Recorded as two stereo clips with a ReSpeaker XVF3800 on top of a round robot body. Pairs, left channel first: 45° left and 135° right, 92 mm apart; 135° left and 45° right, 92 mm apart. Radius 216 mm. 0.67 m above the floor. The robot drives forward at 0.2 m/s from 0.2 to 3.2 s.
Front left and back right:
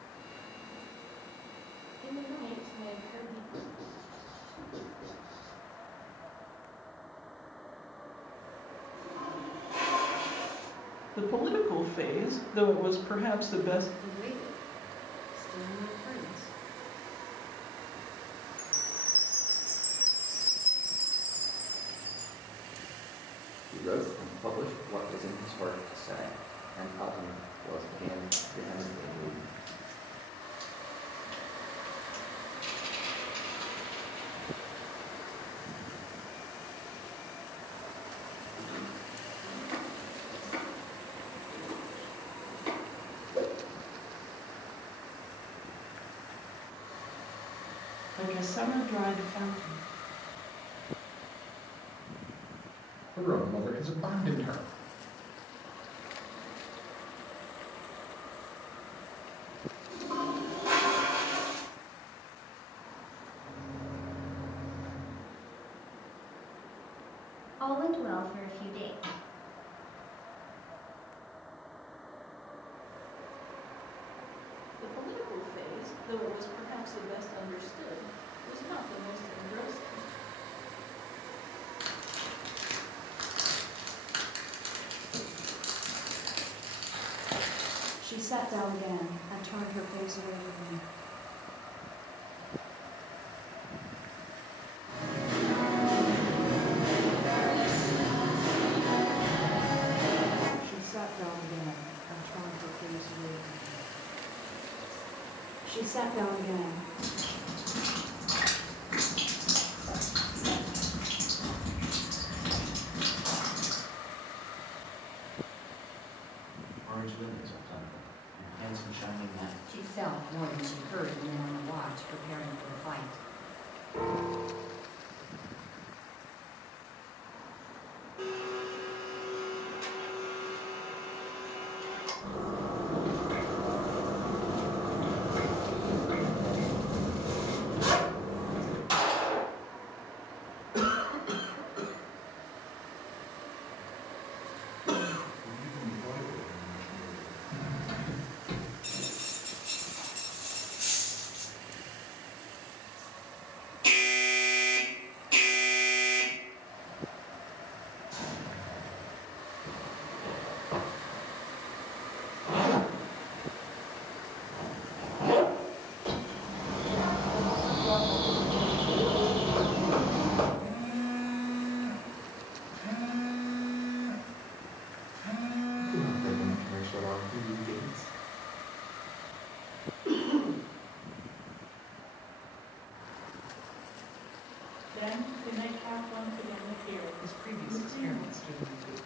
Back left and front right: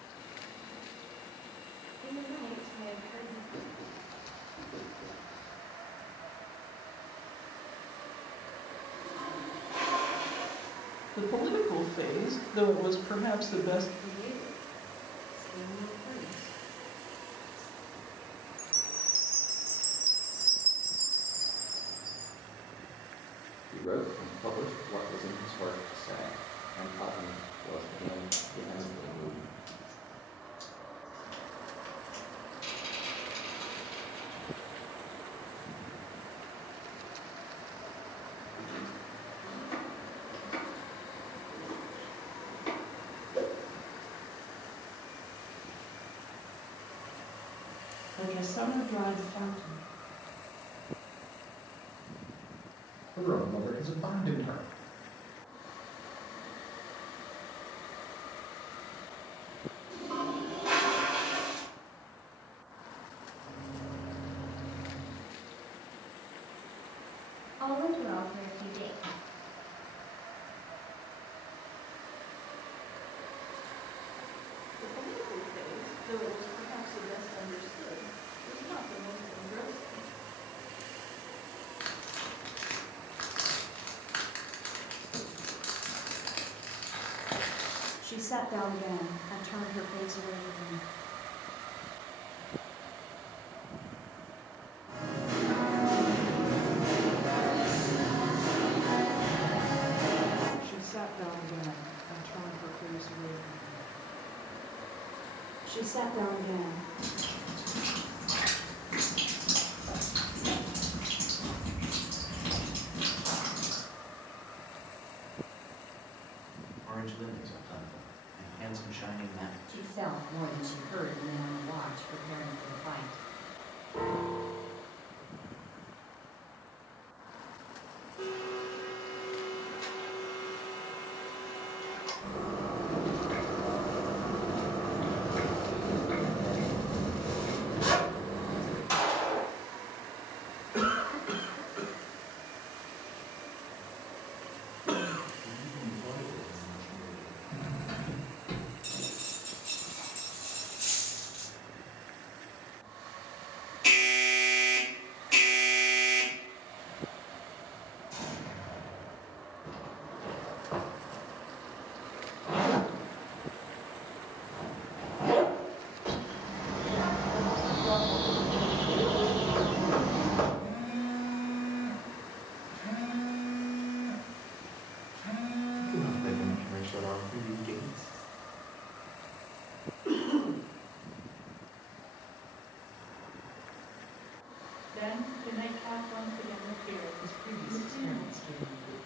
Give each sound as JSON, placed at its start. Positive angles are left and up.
{"t": 2.0, "sound": "a woman speaking", "azimuth_deg": -120, "distance_m": 1.1}
{"t": 3.5, "sound": "writing", "azimuth_deg": -105, "distance_m": 1.1}
{"t": 8.9, "sound": "a toilet flushing", "azimuth_deg": -115, "distance_m": 0.6}
{"t": 11.2, "sound": "a woman speaking", "azimuth_deg": 105, "distance_m": 0.7}
{"t": 14.0, "sound": "a woman speaking", "azimuth_deg": 145, "distance_m": 0.8}
{"t": 18.6, "sound": "a chime", "azimuth_deg": -65, "distance_m": 0.6}
{"t": 23.7, "sound": "a man speaking", "azimuth_deg": 155, "distance_m": 0.7}
{"t": 28.3, "sound": "a pop", "azimuth_deg": -160, "distance_m": 0.9}
{"t": 32.6, "sound": "a rattle", "azimuth_deg": -170, "distance_m": 0.6}
{"t": 38.5, "sound": "chopping", "azimuth_deg": 180, "distance_m": 0.8}
{"t": 43.3, "sound": "a whoosh", "azimuth_deg": -120, "distance_m": 1.6}
{"t": 48.2, "sound": "a woman speaking", "azimuth_deg": 140, "distance_m": 1.2}
{"t": 53.2, "sound": "a man speaking", "azimuth_deg": 145, "distance_m": 1.2}
{"t": 59.9, "sound": "a toilet flushing", "azimuth_deg": -120, "distance_m": 1.2}
{"t": 63.4, "sound": "a microwave", "azimuth_deg": -155, "distance_m": 1.7}
{"t": 67.6, "sound": "a woman speaking", "azimuth_deg": -30, "distance_m": 1.3}
{"t": 69.0, "sound": "a snare drum", "azimuth_deg": -115, "distance_m": 2.0}
{"t": 74.8, "sound": "a woman speaking", "azimuth_deg": -105, "distance_m": 1.0}
{"t": 81.8, "sound": "tearing paper", "azimuth_deg": -150, "distance_m": 0.6}
{"t": 88.0, "sound": "a woman speaking", "azimuth_deg": -165, "distance_m": 0.8}
{"t": 94.9, "sound": "singing", "azimuth_deg": -100, "distance_m": 0.8}
{"t": 100.6, "sound": "a woman speaking", "azimuth_deg": -175, "distance_m": 0.7}
{"t": 105.7, "sound": "a woman speaking", "azimuth_deg": -60, "distance_m": 0.8}
{"t": 107.0, "sound": "dripping", "azimuth_deg": -65, "distance_m": 0.5}
{"t": 113.2, "sound": "a dropped coin", "azimuth_deg": -50, "distance_m": 0.5}
{"t": 116.8, "sound": "a man speaking", "azimuth_deg": -140, "distance_m": 1.4}
{"t": 119.7, "sound": "a woman speaking", "azimuth_deg": -40, "distance_m": 1.0}
{"t": 123.9, "sound": "a piano", "azimuth_deg": -120, "distance_m": 0.5}
{"t": 128.2, "sound": "a blender", "azimuth_deg": 175, "distance_m": 1.0}
{"t": 132.2, "sound": "a zipper", "azimuth_deg": 180, "distance_m": 1.4}
{"t": 138.9, "sound": "a gunshot", "azimuth_deg": -165, "distance_m": 1.7}
{"t": 140.7, "sound": "a cough", "azimuth_deg": -110, "distance_m": 0.9}
{"t": 145.4, "sound": "a man speaking", "azimuth_deg": -20, "distance_m": 0.9}
{"t": 147.5, "sound": "cutlery clinking", "azimuth_deg": -175, "distance_m": 1.4}
{"t": 148.8, "sound": "a dropped coin", "azimuth_deg": 150, "distance_m": 0.8}
{"t": 153.8, "sound": "an alarm", "azimuth_deg": -135, "distance_m": 1.3}
{"t": 158.1, "sound": "an explosion", "azimuth_deg": -175, "distance_m": 1.4}
{"t": 159.6, "sound": "a zipper", "azimuth_deg": -140, "distance_m": 1.0}
{"t": 166.1, "sound": "a bird", "azimuth_deg": -115, "distance_m": 1.3}
{"t": 170.6, "sound": "a phone buzzing", "azimuth_deg": 165, "distance_m": 0.7}
{"t": 175.8, "sound": "a man speaking", "azimuth_deg": -110, "distance_m": 1.1}
{"t": 180.1, "sound": "a cough", "azimuth_deg": -165, "distance_m": 1.5}
{"t": 184.9, "sound": "a woman speaking", "azimuth_deg": -110, "distance_m": 1.3}
{"t": 187.2, "sound": "a woman speaking", "azimuth_deg": 125, "distance_m": 0.9}